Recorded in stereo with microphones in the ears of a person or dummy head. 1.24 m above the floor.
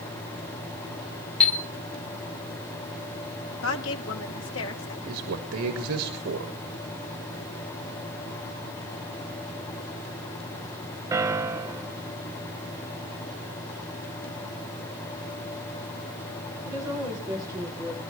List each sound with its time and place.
1.4 s a chime: 5° left (ahead or behind), 1.2 m
3.6 s a woman speaking: 70° left (ahead or behind), 1.6 m
5.0 s a man speaking: 85° right, 2 m
11.1 s a piano: 15° right (ahead or behind), 1.3 m
16.6 s a woman speaking: 15° right (ahead or behind), 9.5 m